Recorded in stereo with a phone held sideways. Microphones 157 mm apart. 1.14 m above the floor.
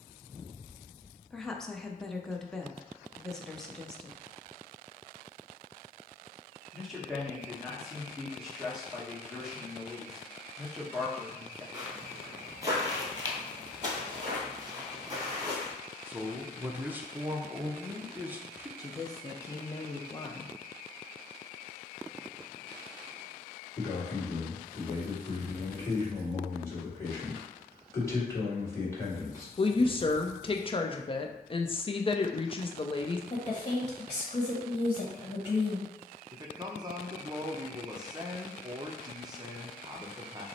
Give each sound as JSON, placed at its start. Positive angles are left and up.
{"t": 1.3, "sound": "a woman speaking", "side_deg": 5, "distance_m": 0.6}
{"t": 6.7, "sound": "a man speaking", "side_deg": 0, "distance_m": 1.2}
{"t": 11.7, "sound": "footsteps", "side_deg": -10, "distance_m": 1.6}
{"t": 16.1, "sound": "a man speaking", "side_deg": -10, "distance_m": 0.6}
{"t": 18.8, "sound": "a woman speaking", "side_deg": 25, "distance_m": 0.7}
{"t": 23.8, "sound": "a man speaking", "side_deg": 20, "distance_m": 2.0}
{"t": 29.6, "sound": "a woman speaking", "side_deg": 35, "distance_m": 0.5}
{"t": 33.3, "sound": "a woman speaking", "side_deg": 30, "distance_m": 1.2}
{"t": 36.3, "sound": "a man speaking", "side_deg": -25, "distance_m": 0.6}